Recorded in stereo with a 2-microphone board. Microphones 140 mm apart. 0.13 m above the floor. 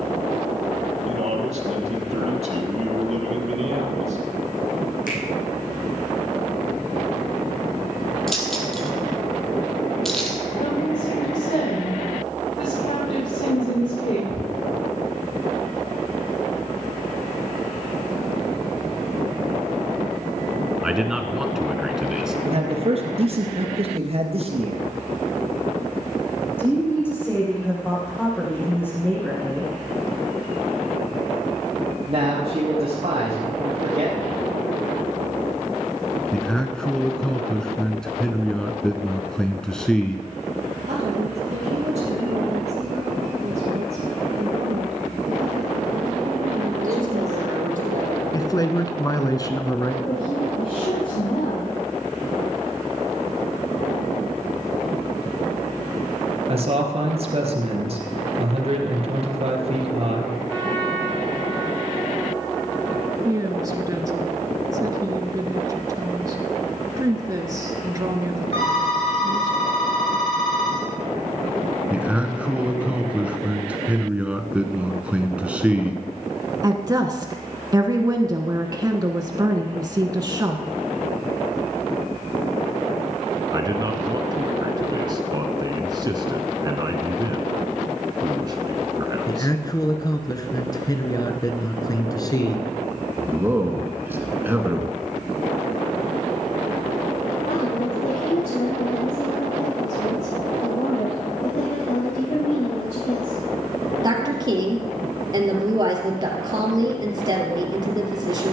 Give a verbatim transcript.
In August nineteen thirty-two, you were living in Minneapolis. What do you seem to say? This captive sings in sleep. I did not want to agree to this. We have the first decent breakfast we've had this year. Do you mean to say that you have bought property in this neighborhood? Now she will despise you and forget me. The actual accomplishment Henriot did not claim to see. A flagrant violation of the right. Well, he, he should have known. I saw fine specimens, one hundred twenty-five feet high. Here, Mister Denton, said he in good-natured tones. Drink this and draw near the fire. The actual accomplishment Henriot did not claim to see. At dusk, every window where a candle was burning received a shock. I did not want to agree to this, but they insisted, and I gave in. Foolishly, perhaps. The actual accomplishment Henriot did not claim to see. The glow is inevitable. Ah, but if they came to know that in secret Bible words, the word, if it had held a deeper meaning, what you guess? Doctor King and the blue eyes looked up calmly and steadily into the physician's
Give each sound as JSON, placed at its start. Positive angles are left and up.
{"t": 1.1, "sound": "a man speaking", "side_deg": -50, "distance_m": 4.0}
{"t": 5.1, "sound": "a finger snap", "side_deg": 75, "distance_m": 5.0}
{"t": 8.3, "sound": "keys jangling", "side_deg": 5, "distance_m": 3.0}
{"t": 10.6, "sound": "a woman speaking", "side_deg": 60, "distance_m": 9.0}
{"t": 14.3, "sound": "ticking", "side_deg": -5, "distance_m": 8.5}
{"t": 20.8, "sound": "a man speaking", "side_deg": -5, "distance_m": 1.1}
{"t": 22.4, "sound": "a man speaking", "side_deg": -45, "distance_m": 2.0}
{"t": 26.6, "sound": "a woman speaking", "side_deg": 15, "distance_m": 6.5}
{"t": 32.1, "sound": "a man speaking", "side_deg": -35, "distance_m": 5.5}
{"t": 36.3, "sound": "a man speaking", "side_deg": 5, "distance_m": 1.1}
{"t": 40.9, "sound": "a woman speaking", "side_deg": -50, "distance_m": 4.5}
{"t": 46.8, "sound": "a woman speaking", "side_deg": -65, "distance_m": 5.5}
{"t": 48.3, "sound": "a man speaking", "side_deg": 25, "distance_m": 1.2}
{"t": 50.0, "sound": "a woman speaking", "side_deg": 80, "distance_m": 7.0}
{"t": 56.5, "sound": "a man speaking", "side_deg": -45, "distance_m": 3.0}
{"t": 60.5, "sound": "a trumpet", "side_deg": 15, "distance_m": 8.0}
{"t": 63.2, "sound": "a woman speaking", "side_deg": -25, "distance_m": 1.8}
{"t": 68.5, "sound": "a phone ringing", "side_deg": 60, "distance_m": 8.5}
{"t": 71.9, "sound": "a man speaking", "side_deg": -10, "distance_m": 1.4}
{"t": 76.6, "sound": "a woman speaking", "side_deg": -25, "distance_m": 1.5}
{"t": 83.5, "sound": "a man speaking", "side_deg": -30, "distance_m": 1.1}
{"t": 89.3, "sound": "a man speaking", "side_deg": 30, "distance_m": 1.6}
{"t": 93.2, "sound": "a man speaking", "side_deg": -15, "distance_m": 1.8}
{"t": 97.5, "sound": "a woman speaking", "side_deg": 85, "distance_m": 9.5}
{"t": 104.0, "sound": "a woman speaking", "side_deg": -30, "distance_m": 3.5}